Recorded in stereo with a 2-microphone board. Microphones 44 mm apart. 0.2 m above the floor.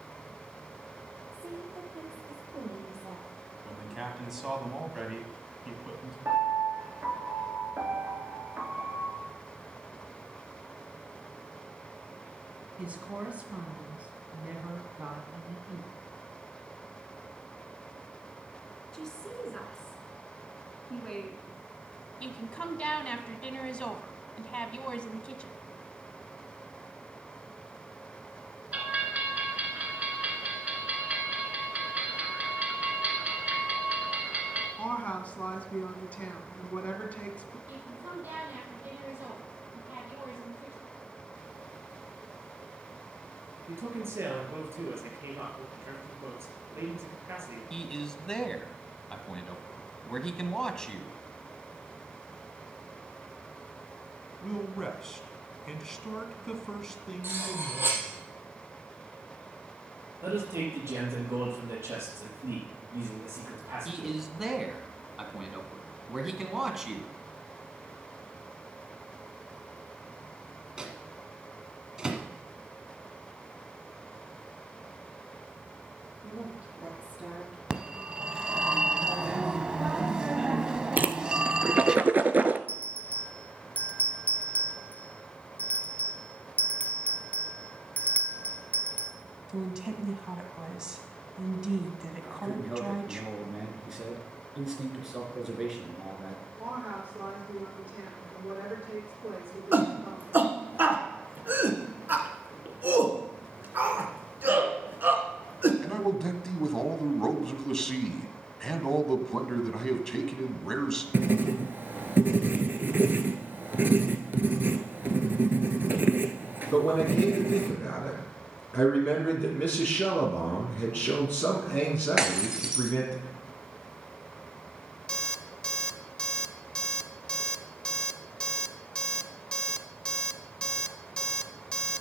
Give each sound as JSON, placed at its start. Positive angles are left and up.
{"t": 1.3, "sound": "a woman speaking", "side_deg": -75, "distance_m": 4.5}
{"t": 3.6, "sound": "a man speaking", "side_deg": -10, "distance_m": 1.7}
{"t": 6.2, "sound": "a piano", "side_deg": -60, "distance_m": 1.5}
{"t": 12.8, "sound": "a woman speaking", "side_deg": -35, "distance_m": 1.8}
{"t": 18.9, "sound": "a woman speaking", "side_deg": 15, "distance_m": 3.0}
{"t": 22.2, "sound": "a woman speaking", "side_deg": 25, "distance_m": 1.1}
{"t": 28.7, "sound": "a bell", "side_deg": -35, "distance_m": 1.7}
{"t": 34.8, "sound": "a woman speaking", "side_deg": 35, "distance_m": 1.5}
{"t": 37.7, "sound": "a woman speaking", "side_deg": -50, "distance_m": 6.0}
{"t": 43.7, "sound": "a man speaking", "side_deg": -70, "distance_m": 3.5}
{"t": 47.7, "sound": "a man speaking", "side_deg": 15, "distance_m": 1.0}
{"t": 54.4, "sound": "a man speaking", "side_deg": 10, "distance_m": 1.4}
{"t": 57.2, "sound": "cutlery clinking", "side_deg": -55, "distance_m": 3.5}
{"t": 60.2, "sound": "a man speaking", "side_deg": -70, "distance_m": 6.0}
{"t": 63.9, "sound": "a man speaking", "side_deg": -10, "distance_m": 1.6}
{"t": 70.8, "sound": "a microwave", "side_deg": -20, "distance_m": 1.4}
{"t": 76.2, "sound": "a woman speaking", "side_deg": -35, "distance_m": 3.5}
{"t": 77.7, "sound": "a phone ringing", "side_deg": -20, "distance_m": 0.6}
{"t": 81.0, "sound": "a whoosh", "side_deg": -45, "distance_m": 0.6}
{"t": 82.7, "sound": "a bell", "side_deg": 40, "distance_m": 0.8}
{"t": 89.5, "sound": "a woman speaking", "side_deg": -15, "distance_m": 1.1}
{"t": 92.2, "sound": "a man speaking", "side_deg": -10, "distance_m": 3.5}
{"t": 96.6, "sound": "a woman speaking", "side_deg": -50, "distance_m": 6.5}
{"t": 99.7, "sound": "a shout", "side_deg": -50, "distance_m": 2.0}
{"t": 105.8, "sound": "a man speaking", "side_deg": 15, "distance_m": 1.2}
{"t": 111.1, "sound": "writing", "side_deg": -50, "distance_m": 0.9}
{"t": 116.7, "sound": "a man speaking", "side_deg": 40, "distance_m": 2.0}
{"t": 122.2, "sound": "breaking glass", "side_deg": -15, "distance_m": 1.4}
{"t": 125.1, "sound": "an alarm clock", "side_deg": 20, "distance_m": 0.7}